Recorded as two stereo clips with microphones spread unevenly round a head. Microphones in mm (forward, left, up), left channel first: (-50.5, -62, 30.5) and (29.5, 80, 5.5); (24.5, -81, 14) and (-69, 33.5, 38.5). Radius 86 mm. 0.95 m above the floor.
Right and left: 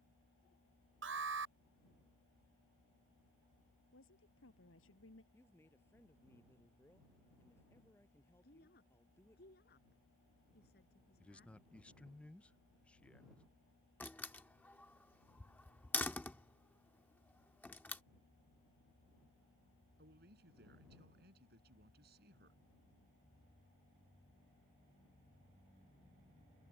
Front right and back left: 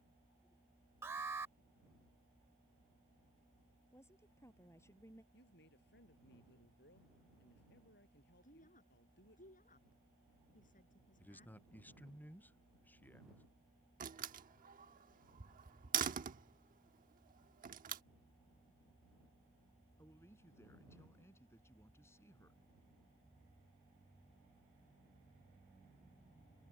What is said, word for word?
Wasn't it proper I should remit? You've made a friend of me, little girl, and if ever I can help you, I'll do it. Gee up, he said to his It is not Eastern news? She asked. I will leave you there and tell Auntie that you want to see her.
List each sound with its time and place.
1.0 s an alarm: 55° left
3.9 s a woman speaking: 125° right
5.3 s a woman speaking: 45° right
8.4 s a woman speaking: 85° right
11.2 s a man speaking: 25° right
14.0 s a door slam: 160° left
20.0 s a man speaking: 25° left